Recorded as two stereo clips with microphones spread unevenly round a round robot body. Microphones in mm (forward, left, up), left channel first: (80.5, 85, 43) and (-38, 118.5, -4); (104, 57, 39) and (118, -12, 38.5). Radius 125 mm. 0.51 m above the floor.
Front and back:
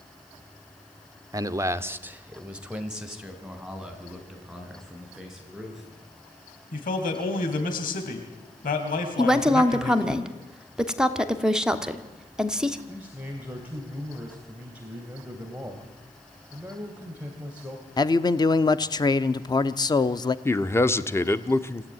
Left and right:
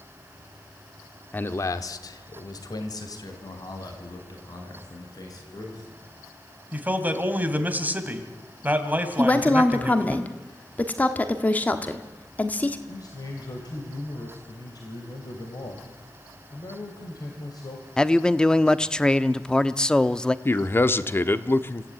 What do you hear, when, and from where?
1.3 s a man speaking: 165° left, 0.9 m; by 5.9 s 75° left, 6.5 m
6.7 s a man speaking: 15° right, 3.5 m
9.2 s a woman speaking: 140° left, 1.4 m
12.9 s a man speaking: 95° left, 3 m
18.0 s a man speaking: 40° left, 0.8 m
20.4 s a man speaking: 70° left, 1.1 m